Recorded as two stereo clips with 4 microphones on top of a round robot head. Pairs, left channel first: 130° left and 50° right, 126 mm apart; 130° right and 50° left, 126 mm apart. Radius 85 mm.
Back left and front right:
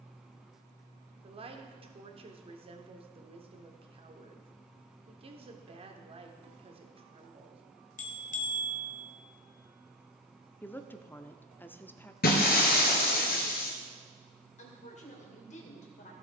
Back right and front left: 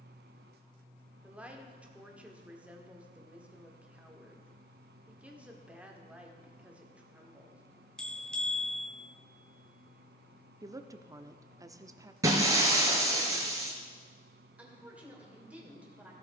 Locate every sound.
1.2 s a woman speaking: 30° right, 1.5 m
8.0 s a bell: 145° left, 1.5 m
10.6 s a woman speaking: 75° left, 0.7 m
12.2 s breaking glass: 115° left, 1.8 m
14.6 s a woman speaking: 125° left, 2.5 m